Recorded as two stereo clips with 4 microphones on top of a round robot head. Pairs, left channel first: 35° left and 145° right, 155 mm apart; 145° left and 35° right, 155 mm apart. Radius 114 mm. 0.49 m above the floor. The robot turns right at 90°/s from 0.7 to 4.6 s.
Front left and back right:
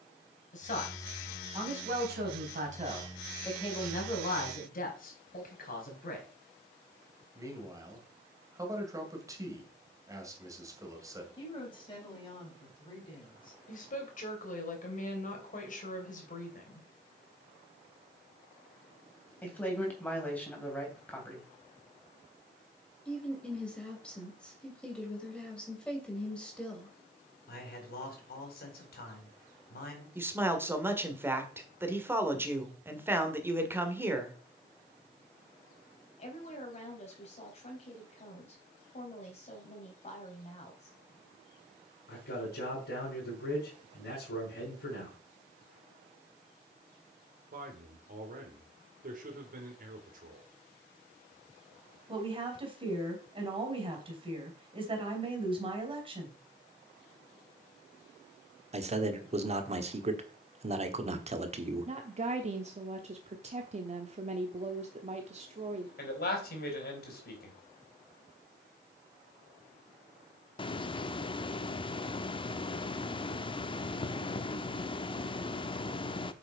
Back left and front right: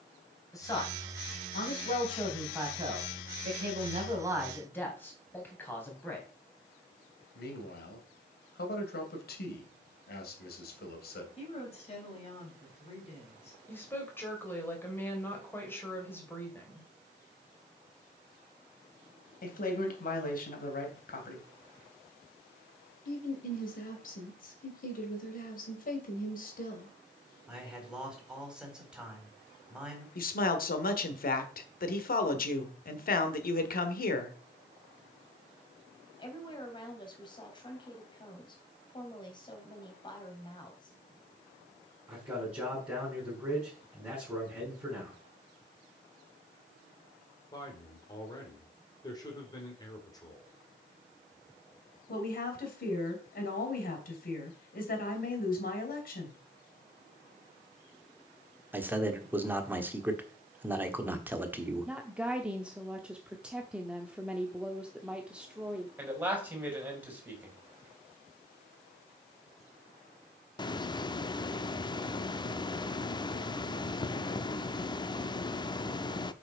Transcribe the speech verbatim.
Besides, on this well-chosen plateau, the cable never lies at depths that could cause a break. Meanwhile, how about a drop of tea? Asked Missus Phillipson. He rode steadily on for three days. He spoke jerkily like a man not quite sure of his breathing. A flagrant violation of the right of property. Even in his absence, he pleaded with her to have some faith in him still. I had lost all sense of time. Mine... You smiled so much, in fact, that he followed you and found that you had come here. Everywhere around us we saw truncated cones, formerly so many fiery mouths. I've got a job down near the bridge, and that's where I'm heading for now. Biden, already. There should have been an air patrol. What we have to fear, and all we have to fear, is that I may lose my election. I said that it was not my secret, and that I could not tell it to you. Not guiding so much as protecting them from any blows that might destroy. And at last he made an end to speaking.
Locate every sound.
0.5 s a man speaking: 75° left, 3.5 m; by 6.3 s 65° left, 3.5 m
7.3 s a man speaking: 145° left, 2.5 m
11.4 s a woman speaking: 95° left, 4 m
13.7 s a woman speaking: 70° left, 3 m
19.4 s a man speaking: 115° left, 3 m
23.1 s a woman speaking: 120° left, 3 m
27.5 s a man speaking: 50° left, 4.5 m
30.1 s a man speaking: 140° left, 1.6 m
36.2 s a woman speaking: 85° left, 3.5 m
42.1 s a man speaking: 45° left, 3.5 m
47.5 s a man speaking: 155° right, 2 m
52.1 s a woman speaking: 160° left, 3.5 m
58.7 s a man speaking: 110° right, 1.5 m
61.9 s a woman speaking: 120° right, 1.0 m
66.0 s a man speaking: 40° left, 4 m
70.6 s a hiss: 90° left, 0.6 m